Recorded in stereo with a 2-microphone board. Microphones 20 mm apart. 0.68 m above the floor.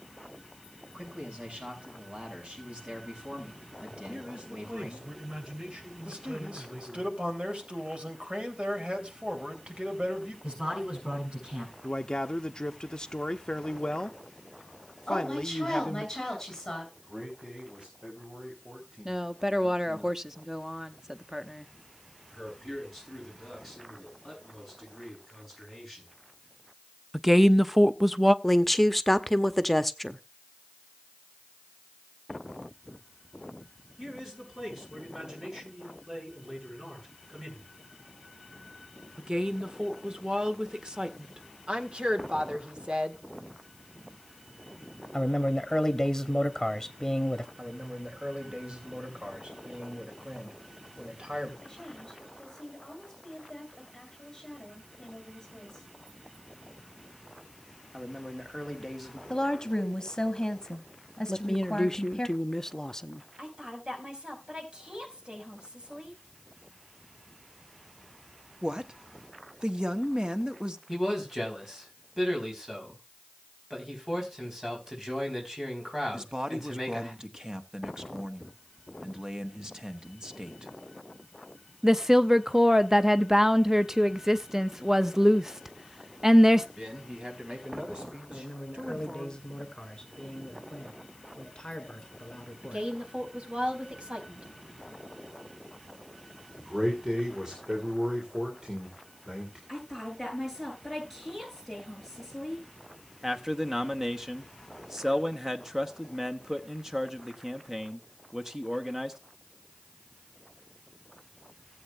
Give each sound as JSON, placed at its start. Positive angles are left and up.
{"t": 0.9, "sound": "a man speaking", "side_deg": -75, "distance_m": 6.5}
{"t": 4.1, "sound": "a man speaking", "side_deg": -60, "distance_m": 5.5}
{"t": 6.0, "sound": "a man speaking", "side_deg": -75, "distance_m": 3.5}
{"t": 10.4, "sound": "a man speaking", "side_deg": -60, "distance_m": 6.0}
{"t": 11.8, "sound": "a man speaking", "side_deg": 40, "distance_m": 0.6}
{"t": 15.1, "sound": "a woman speaking", "side_deg": 20, "distance_m": 9.5}
{"t": 16.9, "sound": "a man speaking", "side_deg": -55, "distance_m": 4.0}
{"t": 19.1, "sound": "a woman speaking", "side_deg": -25, "distance_m": 0.8}
{"t": 22.3, "sound": "a man speaking", "side_deg": 0, "distance_m": 9.5}
{"t": 27.1, "sound": "a woman speaking", "side_deg": -10, "distance_m": 0.6}
{"t": 28.4, "sound": "a woman speaking", "side_deg": 10, "distance_m": 0.8}
{"t": 34.0, "sound": "a man speaking", "side_deg": -25, "distance_m": 8.0}
{"t": 39.2, "sound": "a woman speaking", "side_deg": -50, "distance_m": 1.6}
{"t": 41.7, "sound": "a woman speaking", "side_deg": -60, "distance_m": 1.8}
{"t": 45.1, "sound": "a man speaking", "side_deg": 15, "distance_m": 0.9}
{"t": 47.6, "sound": "a man speaking", "side_deg": -65, "distance_m": 3.0}
{"t": 51.6, "sound": "a woman speaking", "side_deg": 20, "distance_m": 9.5}
{"t": 57.9, "sound": "a man speaking", "side_deg": -5, "distance_m": 2.0}
{"t": 59.3, "sound": "a woman speaking", "side_deg": 35, "distance_m": 1.2}
{"t": 61.3, "sound": "a man speaking", "side_deg": 25, "distance_m": 0.6}
{"t": 63.4, "sound": "a woman speaking", "side_deg": -55, "distance_m": 5.5}
{"t": 68.6, "sound": "a woman speaking", "side_deg": -50, "distance_m": 1.1}
{"t": 70.9, "sound": "a man speaking", "side_deg": -20, "distance_m": 4.5}
{"t": 76.1, "sound": "a man speaking", "side_deg": -35, "distance_m": 1.3}
{"t": 81.8, "sound": "a woman speaking", "side_deg": -25, "distance_m": 0.6}
{"t": 86.8, "sound": "a man speaking", "side_deg": -70, "distance_m": 4.5}
{"t": 88.3, "sound": "a man speaking", "side_deg": 45, "distance_m": 2.5}
{"t": 92.6, "sound": "a woman speaking", "side_deg": -75, "distance_m": 3.5}
{"t": 96.6, "sound": "a man speaking", "side_deg": -40, "distance_m": 3.0}
{"t": 99.7, "sound": "a woman speaking", "side_deg": -10, "distance_m": 9.0}
{"t": 103.2, "sound": "a man speaking", "side_deg": -20, "distance_m": 1.1}